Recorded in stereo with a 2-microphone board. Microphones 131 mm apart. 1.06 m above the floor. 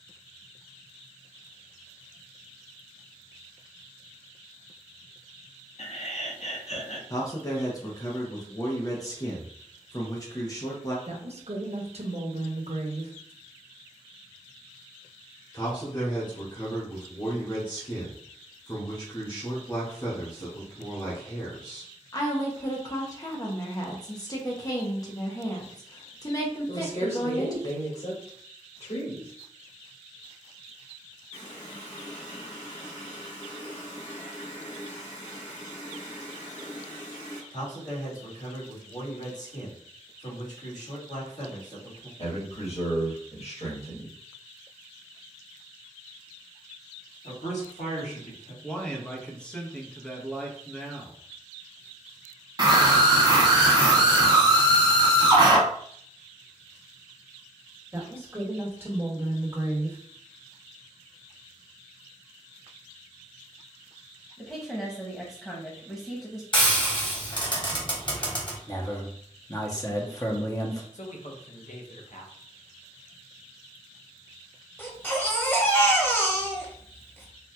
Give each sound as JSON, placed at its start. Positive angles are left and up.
{"t": 5.8, "sound": "laughter", "side_deg": 60, "distance_m": 0.7}
{"t": 7.1, "sound": "a man speaking", "side_deg": 30, "distance_m": 0.6}
{"t": 11.1, "sound": "a woman speaking", "side_deg": -55, "distance_m": 0.7}
{"t": 15.5, "sound": "a man speaking", "side_deg": 35, "distance_m": 1.2}
{"t": 22.1, "sound": "a woman speaking", "side_deg": 30, "distance_m": 0.6}
{"t": 26.7, "sound": "a woman speaking", "side_deg": 65, "distance_m": 1.9}
{"t": 31.3, "sound": "a running tap", "side_deg": 70, "distance_m": 1.5}
{"t": 37.5, "sound": "a man speaking", "side_deg": 70, "distance_m": 1.5}
{"t": 42.2, "sound": "a man speaking", "side_deg": 55, "distance_m": 1.3}
{"t": 47.2, "sound": "a man speaking", "side_deg": 65, "distance_m": 1.4}
{"t": 48.6, "sound": "a man speaking", "side_deg": 10, "distance_m": 0.8}
{"t": 52.6, "sound": "a scream", "side_deg": -35, "distance_m": 1.3}
{"t": 57.9, "sound": "a woman speaking", "side_deg": -15, "distance_m": 1.3}
{"t": 64.4, "sound": "a woman speaking", "side_deg": 10, "distance_m": 0.7}
{"t": 66.5, "sound": "frying", "side_deg": 35, "distance_m": 1.0}
{"t": 68.7, "sound": "a man speaking", "side_deg": 25, "distance_m": 0.7}
{"t": 70.9, "sound": "a man speaking", "side_deg": 65, "distance_m": 0.7}
{"t": 74.8, "sound": "a baby crying", "side_deg": 15, "distance_m": 0.8}